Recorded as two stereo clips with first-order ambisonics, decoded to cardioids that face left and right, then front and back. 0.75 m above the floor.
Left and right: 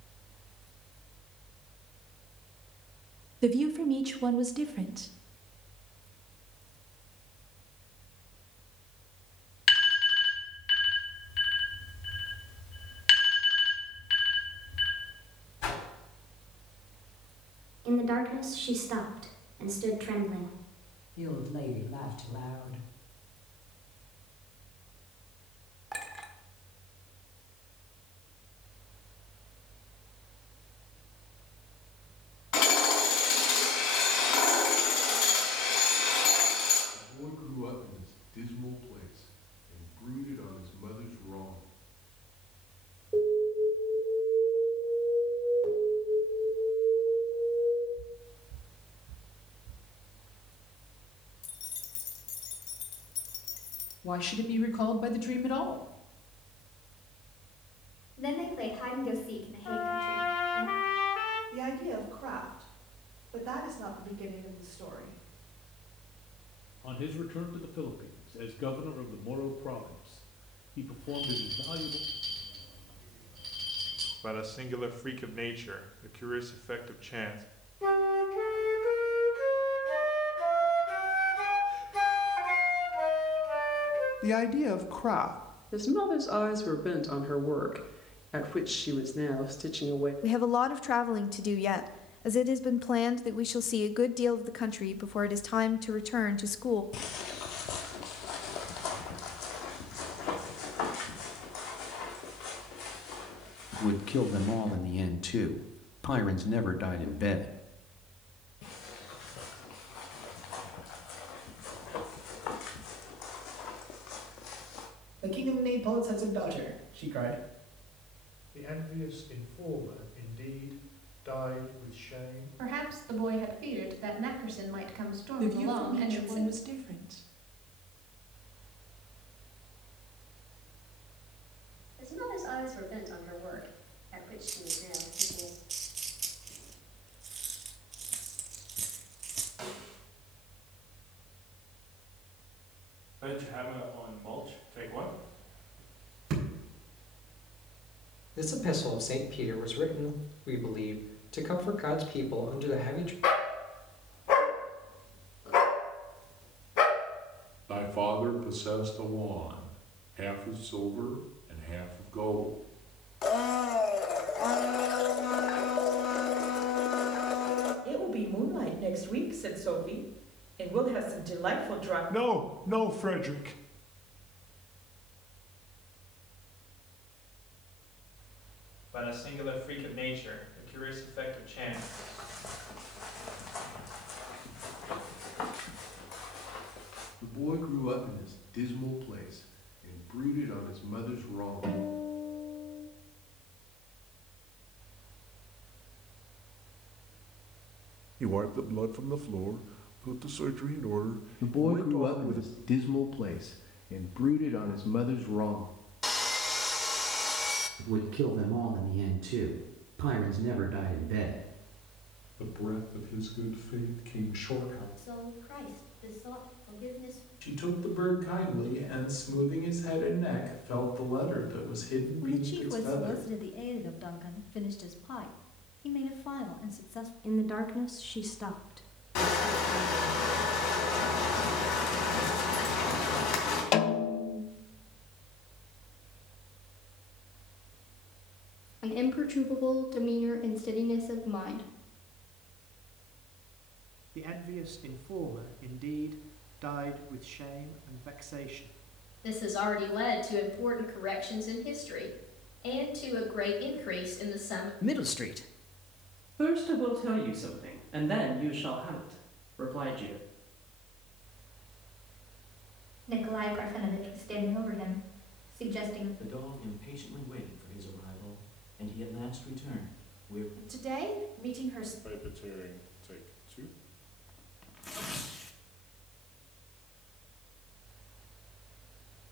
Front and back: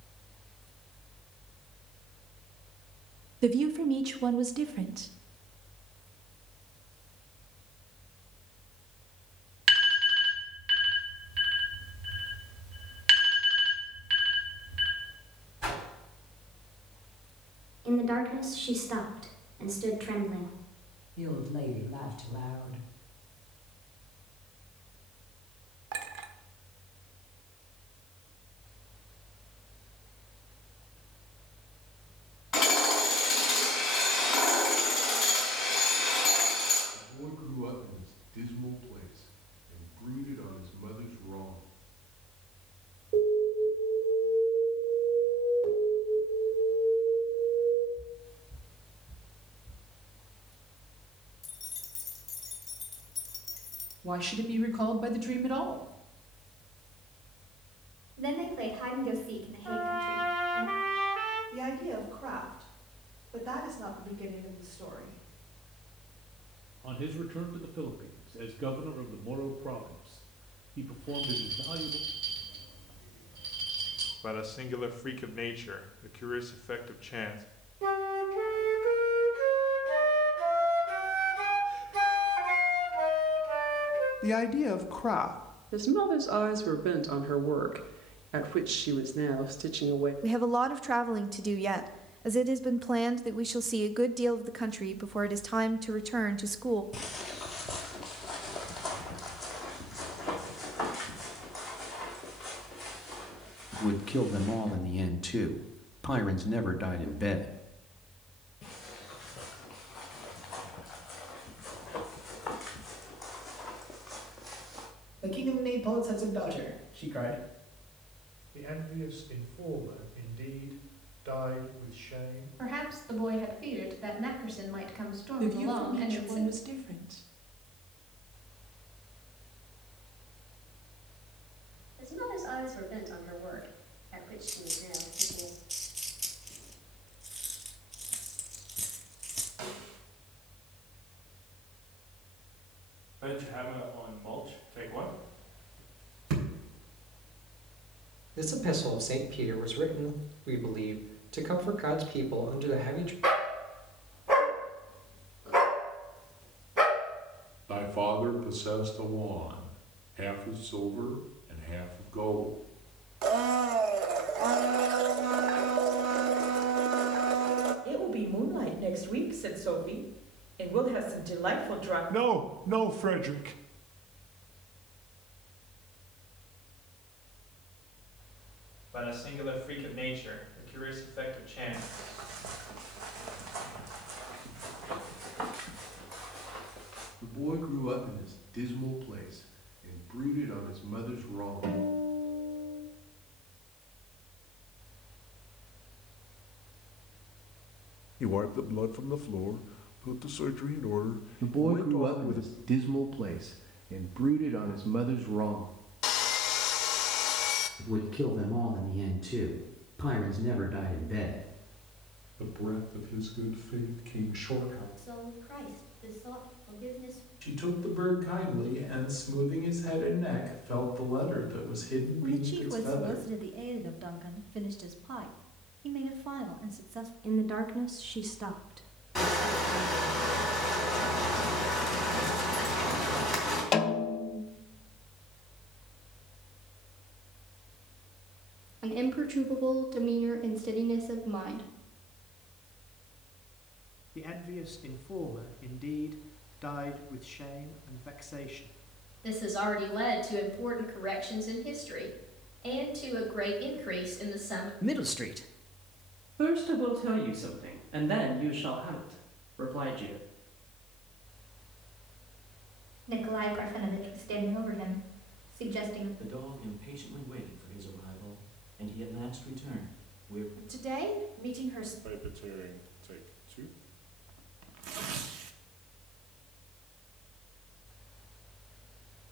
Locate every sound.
3.4 s a woman speaking: 160° right, 0.8 m
9.7 s an alarm: 135° left, 2.5 m
15.6 s a whoosh: 105° left, 4.5 m
17.9 s a woman speaking: 130° right, 3 m
21.2 s a woman speaking: 100° left, 3.5 m
25.9 s a clink: straight behind, 1.0 m
32.5 s hammering: 75° left, 4.5 m
36.9 s a man speaking: 145° left, 2.0 m
43.1 s an alarm: 175° right, 3.5 m
48.0 s footsteps: 95° right, 1.1 m; by 49.9 s 100° right, 2.5 m
51.4 s keys jangling: 75° left, 1.1 m
54.0 s a woman speaking: 115° left, 1.4 m
58.2 s a woman speaking: 145° left, 3 m
59.6 s a trumpet: 115° left, 1.0 m
61.5 s a woman speaking: 125° right, 3.5 m
66.8 s a man speaking: 120° left, 0.8 m
71.0 s a rattle: 160° right, 3 m
74.2 s a man speaking: 15° right, 0.7 m
77.8 s a flute: 170° left, 2.5 m
84.2 s a woman speaking: 55° left, 0.6 m
85.7 s a woman speaking: 170° left, 1.1 m
90.2 s a woman speaking: 120° left, 0.5 m
96.9 s footsteps: 80° left, 1.1 m; by 104.7 s 95° left, 5 m
103.7 s a man speaking: 85° left, 0.8 m
108.6 s footsteps: 60° left, 4 m; by 114.9 s 110° left, 1.5 m
115.2 s a man speaking: 115° right, 2.5 m
118.5 s a man speaking: 150° left, 3 m
122.6 s a woman speaking: 110° right, 2.5 m
125.4 s a woman speaking: 140° right, 1.6 m
132.0 s a woman speaking: 140° right, 4.5 m
134.5 s a dropped coin: 110° right, 0.7 m
139.6 s a snare drum: 165° right, 1.8 m
143.2 s hammering: 140° right, 3.5 m
148.4 s a man speaking: 140° left, 1.8 m
153.2 s a dog barking: 110° left, 2.5 m
157.7 s a man speaking: 150° right, 2 m
163.2 s a blender: 145° left, 0.7 m
167.8 s a woman speaking: 160° right, 2.5 m
172.1 s a man speaking: 175° left, 0.7 m
178.9 s a man speaking: 80° left, 4 m
181.7 s footsteps: 175° left, 1.8 m; by 187.1 s 115° left, 3.5 m
187.2 s a man speaking: 110° left, 1.8 m
191.6 s a guitar: straight behind, 3.5 m
198.2 s a man speaking: 35° right, 0.6 m
201.4 s a man speaking: 130° left, 0.6 m
206.0 s sawing: 10° left, 0.6 m
207.8 s a man speaking: 95° right, 2 m
212.4 s a man speaking: 110° left, 3 m
215.0 s a woman speaking: 90° left, 3.5 m
217.4 s a man speaking: 100° left, 3.5 m
222.2 s a woman speaking: 135° left, 1.3 m
227.2 s a woman speaking: 150° left, 0.9 m
229.2 s crushing: 95° left, 3 m
233.7 s a snare drum: 60° left, 0.6 m
238.8 s a woman speaking: 135° left, 1.5 m
244.2 s a man speaking: 75° right, 1.1 m
249.2 s a woman speaking: 110° left, 3.5 m
254.8 s a man speaking: 95° left, 0.6 m
256.4 s a woman speaking: 160° right, 1.5 m
263.1 s a woman speaking: 170° right, 3.5 m
266.2 s a man speaking: 140° left, 2.5 m
270.6 s a woman speaking: 150° right, 2.0 m
272.0 s tearing paper: 165° left, 0.9 m